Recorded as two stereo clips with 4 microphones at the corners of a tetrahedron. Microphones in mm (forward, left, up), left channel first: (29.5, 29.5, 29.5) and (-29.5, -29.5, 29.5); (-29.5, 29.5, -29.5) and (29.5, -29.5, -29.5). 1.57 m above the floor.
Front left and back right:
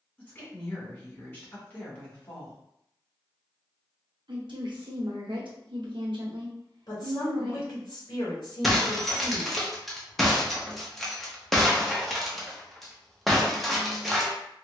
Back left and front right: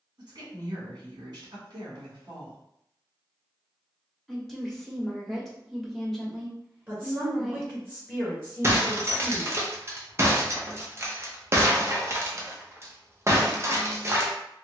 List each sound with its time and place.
0.2 s a woman speaking: 20° right, 1.8 m
4.3 s a woman speaking: 140° right, 1.1 m
6.9 s a woman speaking: 20° left, 1.7 m
8.6 s breaking glass: 45° right, 0.7 m